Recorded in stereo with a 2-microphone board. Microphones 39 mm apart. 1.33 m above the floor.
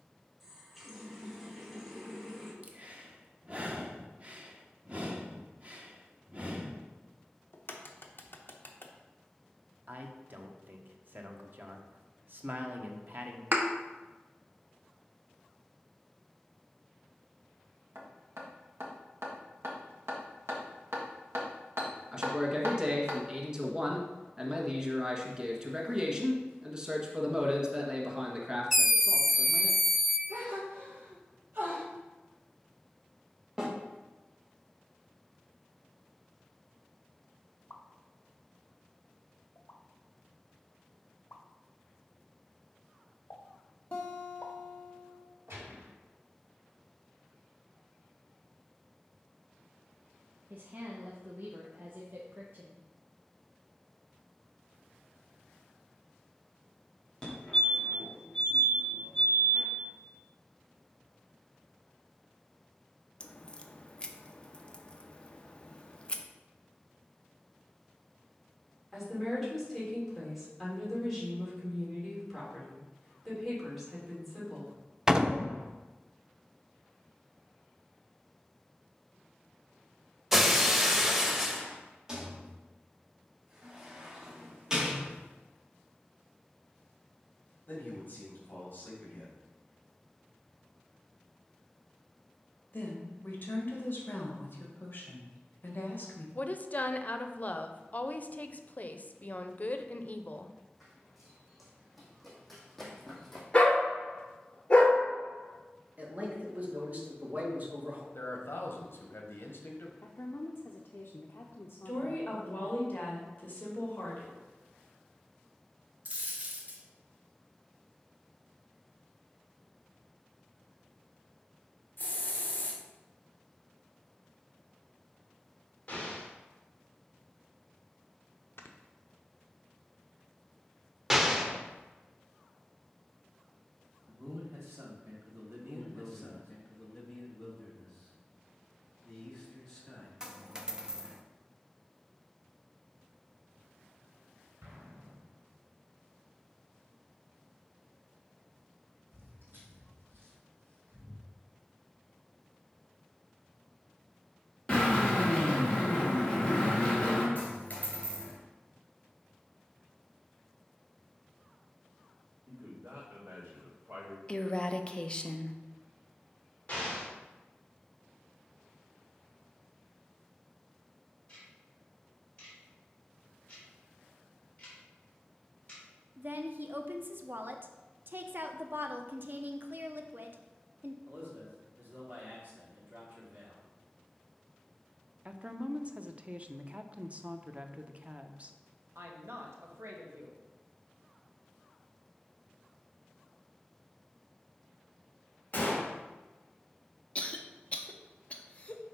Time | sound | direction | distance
0.4 | a running tap | centre (ahead or behind) | 1.5 m
2.6 | breathing | 30° right (ahead or behind) | 1.0 m
7.5 | a crack | 55° left (ahead or behind) | 0.7 m
9.9 | a man speaking | 50° right (ahead or behind) | 1.0 m
13.5 | a thud | 50° right (ahead or behind) | 0.9 m
17.9 | hammering | 75° right (ahead or behind) | 1.6 m
22.1 | a man speaking | 20° right (ahead or behind) | 1.4 m
28.7 | a scream | centre (ahead or behind) | 0.8 m
30.3 | a gasp | 60° right (ahead or behind) | 2.5 m
33.6 | a snare drum | 10° right (ahead or behind) | 2 m
37.7 | a pop | 80° left | 0.8 m
43.9 | a guitar | 35° left (ahead or behind) | 1.5 m
45.5 | a gunshot | 75° right (ahead or behind) | 2.5 m
50.5 | a woman speaking | 50° right (ahead or behind) | 0.9 m
57.2 | a fire alarm | 20° left (ahead or behind) | 1.6 m
63.2 | a crack | 25° left (ahead or behind) | 0.6 m
68.9 | a woman speaking | centre (ahead or behind) | 3 m
75.1 | a door slam | 15° right (ahead or behind) | 0.5 m
80.3 | breaking glass | 5° right (ahead or behind) | 0.8 m
82.1 | a rattle | 15° right (ahead or behind) | 1.8 m
87.7 | a man speaking | 45° left (ahead or behind) | 3 m
92.7 | a woman speaking | 50° left (ahead or behind) | 1.7 m
96.3 | a woman speaking | 40° left (ahead or behind) | 0.5 m
100.8 | running footsteps | centre (ahead or behind) | 3 m
103.5 | a dog barking | 30° left (ahead or behind) | 1.5 m
106.0 | a man speaking | 35° right (ahead or behind) | 1.9 m
108.1 | a man speaking | 60° left (ahead or behind) | 1.2 m
110.0 | a woman speaking | 60° left (ahead or behind) | 0.6 m
111.8 | a woman speaking | 45° left (ahead or behind) | 2 m
116.0 | a dropped coin | 40° right (ahead or behind) | 1.7 m
122.0 | a hiss | 45° left (ahead or behind) | 1.3 m
125.9 | an explosion | 40° left (ahead or behind) | 2 m
128.6 | snoring | 65° left (ahead or behind) | 0.7 m
131.1 | an explosion | 10° right (ahead or behind) | 0.7 m
134.1 | a man speaking | 75° right (ahead or behind) | 2 m
135.5 | a man speaking | 15° left (ahead or behind) | 1.9 m
140.2 | a dropped coin | 15° right (ahead or behind) | 0.7 m
144.6 | an explosion | 65° right (ahead or behind) | 3.5 m
149.1 | footsteps | 50° right (ahead or behind) | 3 m
154.7 | a drill | 25° left (ahead or behind) | 2 m
157.3 | a dropped coin | 40° left (ahead or behind) | 2.5 m
162.5 | a man speaking | 60° right (ahead or behind) | 3 m
164.3 | a woman speaking | 25° left (ahead or behind) | 0.6 m
166.7 | an explosion | 35° left (ahead or behind) | 2.5 m
171.3 | ticking | 25° left (ahead or behind) | 3.5 m
176.2 | a woman speaking | 55° right (ahead or behind) | 0.7 m
181.1 | a man speaking | 45° right (ahead or behind) | 3 m
185.2 | a woman speaking | 30° right (ahead or behind) | 0.6 m
188.9 | a woman speaking | 85° right | 1.4 m
195.5 | a gunshot | 45° left (ahead or behind) | 1.7 m
197.2 | a cough | 30° left (ahead or behind) | 0.8 m